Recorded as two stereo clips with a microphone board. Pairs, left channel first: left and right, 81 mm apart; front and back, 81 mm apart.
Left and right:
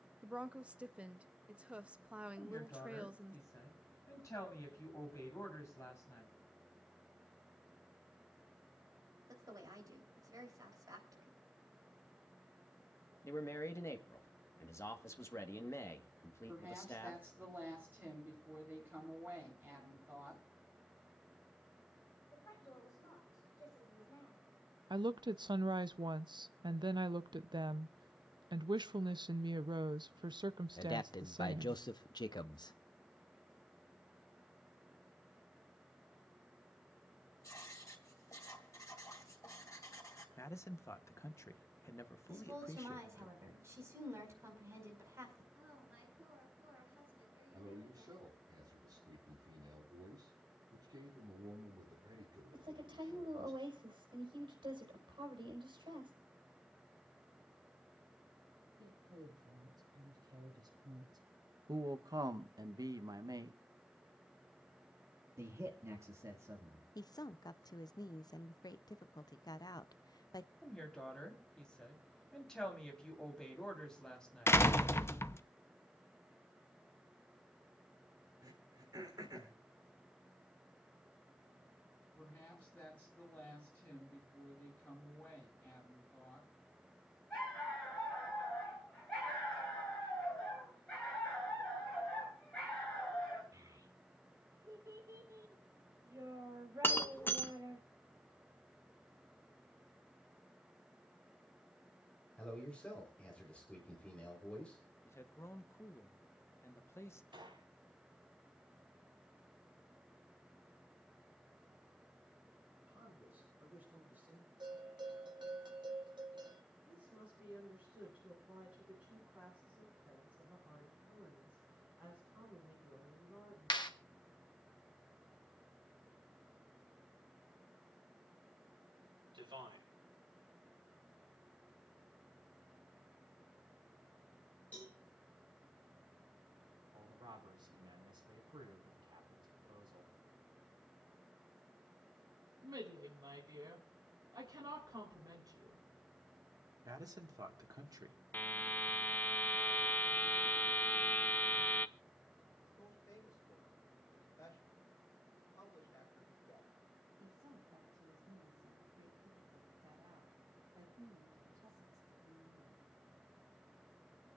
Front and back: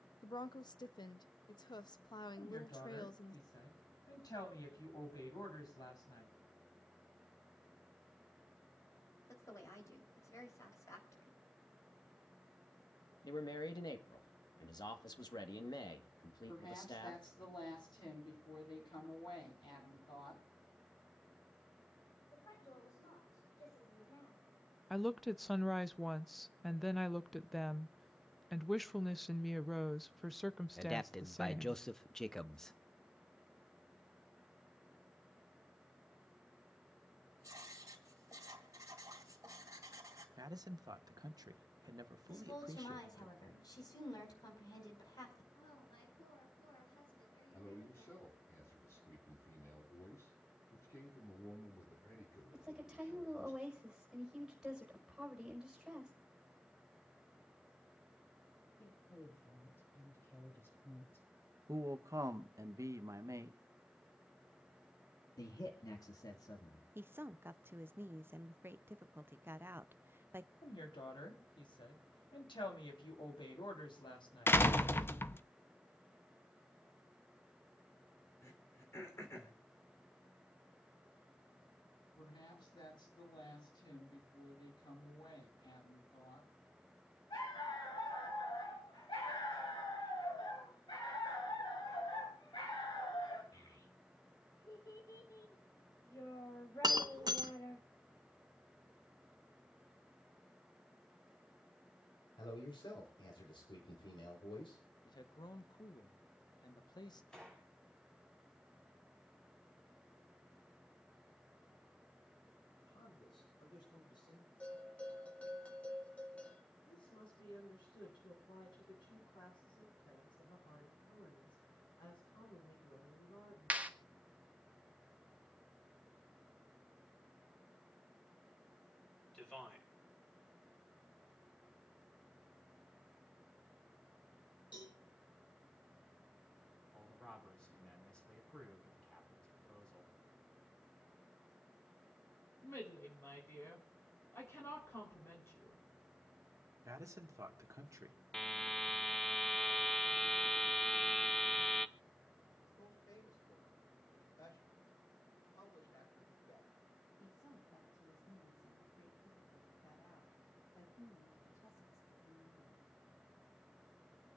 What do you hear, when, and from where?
0.2 s a woman speaking: 20° right, 0.6 m
2.4 s a woman speaking: 35° left, 7 m
9.3 s a woman speaking: 50° right, 3.5 m
13.2 s a man speaking: 35° left, 1.4 m
16.5 s a woman speaking: 25° right, 8.5 m
22.3 s a woman speaking: 35° left, 6 m
24.9 s a woman speaking: 90° right, 0.5 m
30.8 s a man speaking: 85° left, 0.7 m
37.4 s writing: 135° left, 3 m
40.4 s a man speaking: 140° left, 0.8 m
42.3 s a woman speaking: 35° right, 5 m
45.5 s a woman speaking: 20° right, 9.5 m
47.5 s a man speaking: 50° right, 4.5 m
52.5 s a woman speaking: 95° right, 5 m
58.8 s a woman speaking: 60° right, 5 m
61.7 s a man speaking: 130° right, 0.8 m
65.4 s a man speaking: 40° right, 1.9 m
67.0 s a woman speaking: 120° left, 0.5 m
70.6 s a woman speaking: 5° left, 3.5 m
74.5 s a door slam: 45° left, 0.6 m
78.4 s throat clearing: 55° right, 3.5 m
82.1 s a woman speaking: 15° left, 9.5 m
87.3 s a dog barking: 10° left, 8 m
93.5 s a child speaking: 45° right, 3.5 m
96.8 s breaking glass: 150° left, 1.1 m
102.4 s a man speaking: 15° left, 4 m
105.0 s a man speaking: 30° left, 1.1 m
107.3 s a gunshot: 80° right, 4 m
112.8 s a man speaking: 25° right, 5.5 m
114.6 s a bell: 75° right, 2.5 m
116.9 s a woman speaking: 20° right, 9 m
123.7 s a clap: 110° left, 1.4 m
129.3 s a man speaking: 80° right, 5.5 m
134.7 s a cowbell: 15° left, 9.5 m
136.9 s a man speaking: 80° right, 4 m
142.6 s a woman speaking: 55° right, 3.5 m
146.8 s a man speaking: 130° right, 1.6 m
148.3 s a buzzer: 75° left, 0.6 m
152.6 s a man speaking: 40° left, 4.5 m
157.2 s a woman speaking: 50° right, 4 m